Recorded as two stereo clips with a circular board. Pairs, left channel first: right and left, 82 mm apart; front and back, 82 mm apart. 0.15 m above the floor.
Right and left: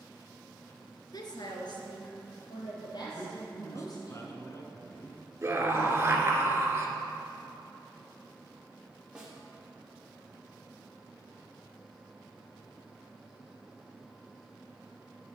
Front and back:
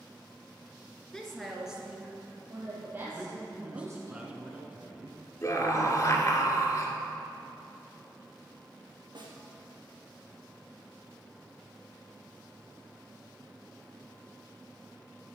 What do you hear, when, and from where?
1.1 s a woman speaking: 80° right, 1.9 m; by 4.1 s 120° right, 5.5 m
3.1 s a man speaking: 110° right, 2.0 m
5.4 s a scream: 35° left, 2 m
9.2 s a snare drum: 170° left, 2.5 m